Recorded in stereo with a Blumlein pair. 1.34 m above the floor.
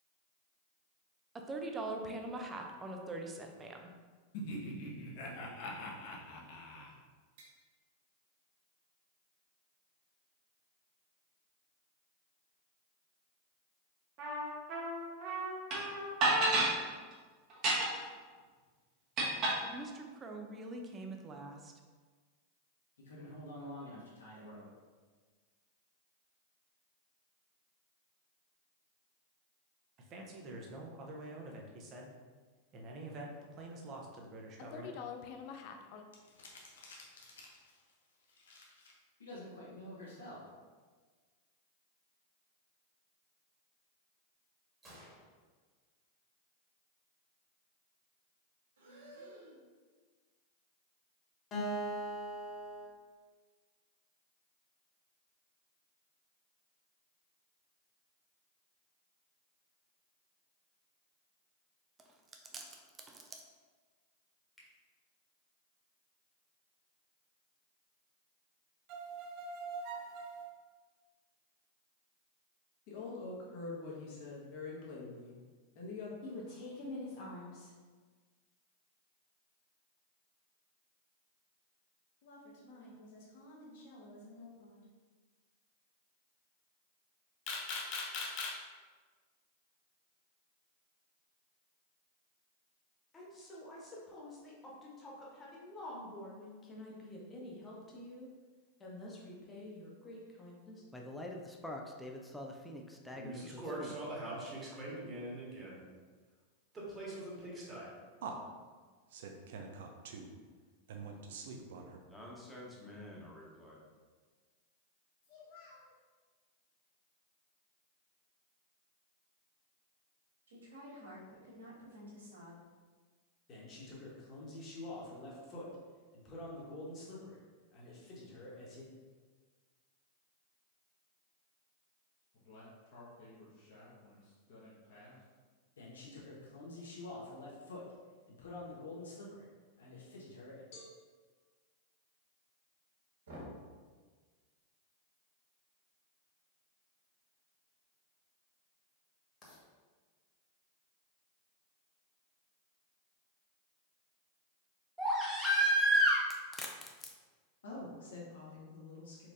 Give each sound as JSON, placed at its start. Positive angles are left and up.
{"t": 1.4, "sound": "a woman speaking", "azimuth_deg": -20, "distance_m": 0.6}
{"t": 4.3, "sound": "laughter", "azimuth_deg": 50, "distance_m": 1.0}
{"t": 7.4, "sound": "tapping", "azimuth_deg": -50, "distance_m": 0.8}
{"t": 14.2, "sound": "a trumpet", "azimuth_deg": -40, "distance_m": 1.0}
{"t": 15.7, "sound": "dishes clattering", "azimuth_deg": -35, "distance_m": 1.2}
{"t": 19.6, "sound": "a woman speaking", "azimuth_deg": -20, "distance_m": 0.6}
{"t": 23.0, "sound": "a man speaking", "azimuth_deg": 65, "distance_m": 1.8}
{"t": 30.0, "sound": "a man speaking", "azimuth_deg": -35, "distance_m": 0.9}
{"t": 34.6, "sound": "a woman speaking", "azimuth_deg": 45, "distance_m": 0.5}
{"t": 36.1, "sound": "crumpling", "azimuth_deg": 65, "distance_m": 0.8}
{"t": 39.2, "sound": "a man speaking", "azimuth_deg": 70, "distance_m": 1.5}
{"t": 44.8, "sound": "a gunshot", "azimuth_deg": -15, "distance_m": 1.6}
{"t": 48.8, "sound": "breathing", "azimuth_deg": -65, "distance_m": 1.5}
{"t": 51.5, "sound": "a guitar", "azimuth_deg": 25, "distance_m": 1.5}
{"t": 62.0, "sound": "chewing", "azimuth_deg": -20, "distance_m": 0.5}
{"t": 64.6, "sound": "a finger snap", "azimuth_deg": 10, "distance_m": 1.5}
{"t": 68.9, "sound": "a violin", "azimuth_deg": -40, "distance_m": 0.5}
{"t": 72.9, "sound": "a woman speaking", "azimuth_deg": 45, "distance_m": 1.4}
{"t": 76.2, "sound": "a woman speaking", "azimuth_deg": 45, "distance_m": 0.9}
{"t": 82.2, "sound": "a woman speaking", "azimuth_deg": 50, "distance_m": 1.3}
{"t": 87.5, "sound": "a camera shutter", "azimuth_deg": 40, "distance_m": 0.8}
{"t": 93.1, "sound": "a woman speaking", "azimuth_deg": 20, "distance_m": 1.5}
{"t": 96.6, "sound": "a woman speaking", "azimuth_deg": 20, "distance_m": 1.2}
{"t": 100.9, "sound": "a man speaking", "azimuth_deg": 5, "distance_m": 0.6}
{"t": 103.2, "sound": "a man speaking", "azimuth_deg": -20, "distance_m": 1.5}
{"t": 108.2, "sound": "a man speaking", "azimuth_deg": -55, "distance_m": 0.6}
{"t": 112.1, "sound": "a man speaking", "azimuth_deg": 5, "distance_m": 1.3}
{"t": 115.2, "sound": "a child speaking", "azimuth_deg": 50, "distance_m": 2.0}
{"t": 120.5, "sound": "a woman speaking", "azimuth_deg": -65, "distance_m": 1.7}
{"t": 123.5, "sound": "a man speaking", "azimuth_deg": 30, "distance_m": 1.6}
{"t": 132.3, "sound": "a man speaking", "azimuth_deg": 45, "distance_m": 1.3}
{"t": 135.8, "sound": "a man speaking", "azimuth_deg": 70, "distance_m": 1.3}
{"t": 140.7, "sound": "a cowbell", "azimuth_deg": 50, "distance_m": 2.0}
{"t": 143.3, "sound": "knocking", "azimuth_deg": -60, "distance_m": 1.9}
{"t": 149.4, "sound": "writing", "azimuth_deg": 25, "distance_m": 1.7}
{"t": 155.0, "sound": "a baby crying", "azimuth_deg": -5, "distance_m": 1.1}
{"t": 156.3, "sound": "a crack", "azimuth_deg": 15, "distance_m": 0.6}
{"t": 157.6, "sound": "a woman speaking", "azimuth_deg": 65, "distance_m": 1.5}